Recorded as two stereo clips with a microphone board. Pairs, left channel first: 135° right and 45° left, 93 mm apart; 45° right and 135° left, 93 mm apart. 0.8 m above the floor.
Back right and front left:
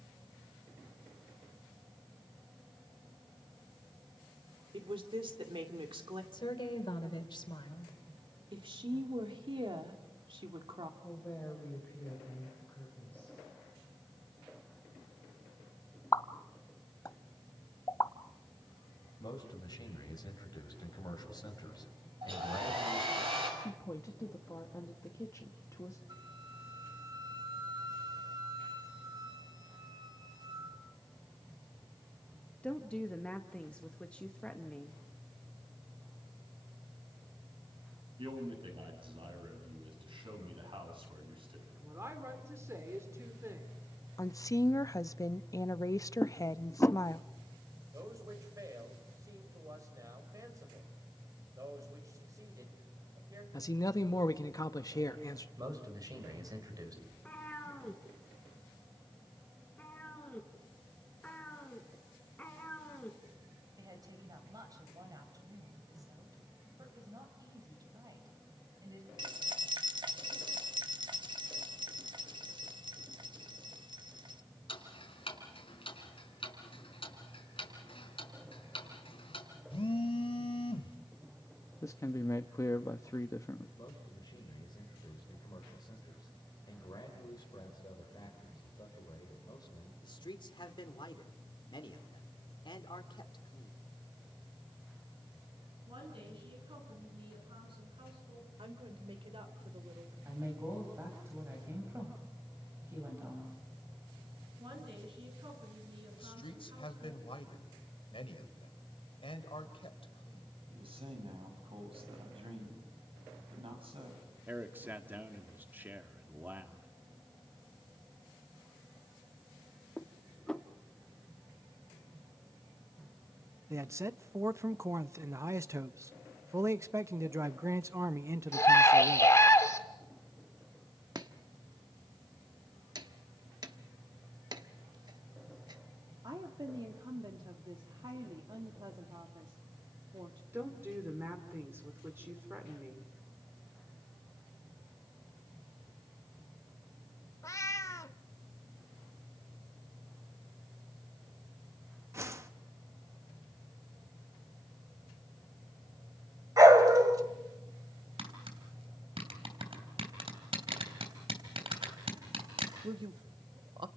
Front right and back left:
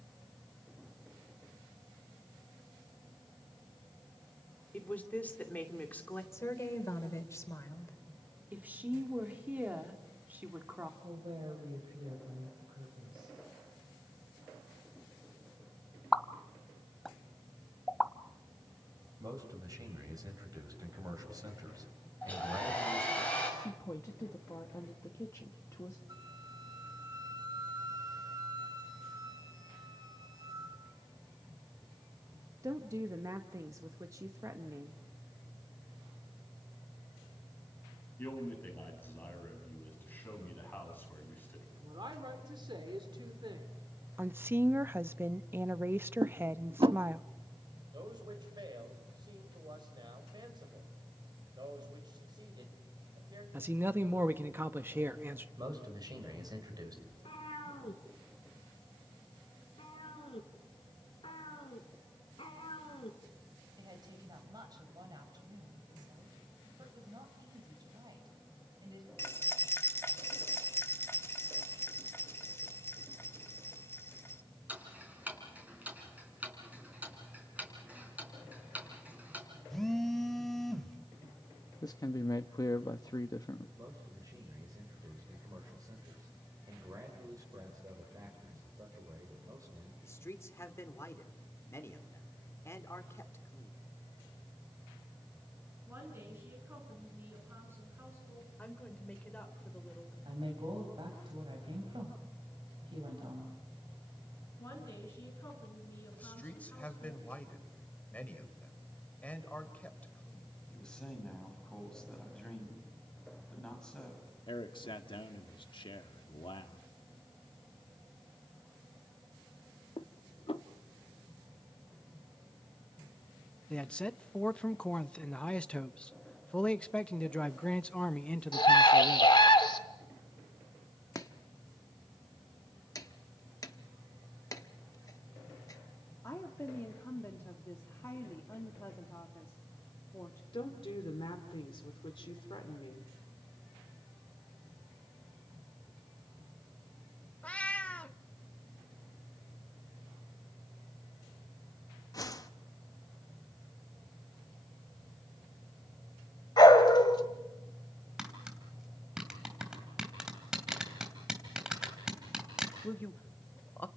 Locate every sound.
4.7 s a woman speaking: 25° left, 2.5 m
6.3 s a woman speaking: 105° right, 3 m
8.5 s a woman speaking: 65° left, 2 m
11.0 s a woman speaking: 155° left, 4 m
16.1 s a pop: 130° right, 0.7 m
19.2 s a man speaking: 175° right, 4.5 m
22.2 s a hair dryer: 30° left, 6 m
23.6 s a woman speaking: 95° right, 1.3 m
26.1 s a flute: 90° left, 2.5 m
32.6 s a woman speaking: 160° left, 1.1 m
38.2 s a man speaking: 25° left, 6 m
41.8 s a woman speaking: 105° left, 2.5 m
44.2 s a woman speaking: 170° right, 0.5 m
46.2 s dishes clattering: 165° left, 0.6 m
47.9 s a man speaking: 95° left, 4.5 m
53.5 s a man speaking: 165° right, 0.8 m
55.6 s a man speaking: 90° left, 4.5 m
57.1 s a cat meowing: 60° right, 3 m
63.8 s a woman speaking: 90° left, 5 m
69.2 s keys jangling: 15° left, 1.1 m
74.7 s ticking: 150° right, 4 m
79.7 s a phone buzzing: 130° right, 1.4 m
81.8 s a man speaking: 85° right, 0.6 m
83.8 s a man speaking: straight behind, 4 m
90.0 s a man speaking: 105° right, 2 m
95.9 s a woman speaking: 70° left, 9 m
98.6 s a woman speaking: 30° left, 3 m
100.2 s a woman speaking: 105° left, 4 m
104.6 s a woman speaking: 15° left, 8.5 m
106.2 s a man speaking: 120° right, 3 m
110.7 s a man speaking: 35° left, 6 m
114.5 s a man speaking: 25° right, 1.7 m
120.0 s dishes clattering: 55° right, 0.9 m
123.7 s a man speaking: 25° left, 0.5 m
128.5 s a scream: 80° right, 2.0 m
131.2 s chopping: 5° left, 1.1 m
136.2 s a woman speaking: 15° left, 1.6 m
140.5 s a woman speaking: 20° right, 2 m
147.4 s a cat meowing: 110° right, 0.5 m
152.1 s a whoosh: 5° right, 0.9 m
156.6 s a dog barking: 5° right, 1.9 m
158.2 s tapping: 50° left, 3 m
162.8 s a man speaking: 25° left, 0.8 m